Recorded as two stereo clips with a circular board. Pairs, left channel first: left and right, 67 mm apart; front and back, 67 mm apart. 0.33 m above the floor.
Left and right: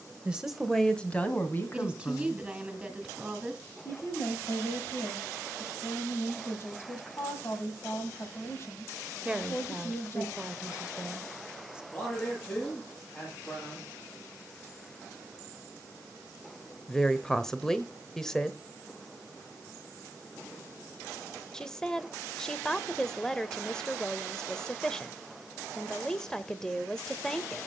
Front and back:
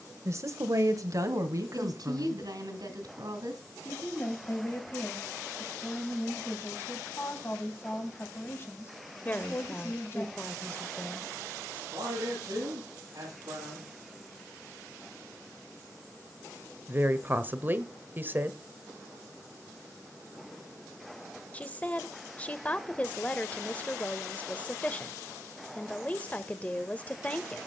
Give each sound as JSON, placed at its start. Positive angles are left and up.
{"t": 0.2, "sound": "a woman speaking", "azimuth_deg": -155, "distance_m": 1.2}
{"t": 1.7, "sound": "a woman speaking", "azimuth_deg": -170, "distance_m": 3.0}
{"t": 3.9, "sound": "a woman speaking", "azimuth_deg": 50, "distance_m": 3.0}
{"t": 9.2, "sound": "a woman speaking", "azimuth_deg": -30, "distance_m": 1.1}
{"t": 11.9, "sound": "a man speaking", "azimuth_deg": 150, "distance_m": 8.0}
{"t": 16.9, "sound": "a woman speaking", "azimuth_deg": 165, "distance_m": 1.0}
{"t": 21.5, "sound": "a woman speaking", "azimuth_deg": 20, "distance_m": 0.9}